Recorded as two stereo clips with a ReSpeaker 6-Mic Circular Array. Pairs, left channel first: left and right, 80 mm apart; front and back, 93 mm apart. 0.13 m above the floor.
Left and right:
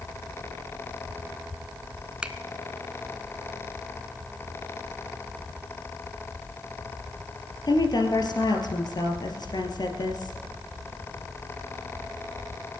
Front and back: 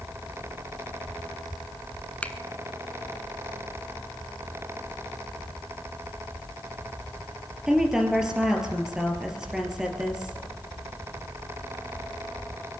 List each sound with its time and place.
2.2 s a finger snap: 40° right, 1.0 m
7.7 s a woman speaking: 95° left, 2.5 m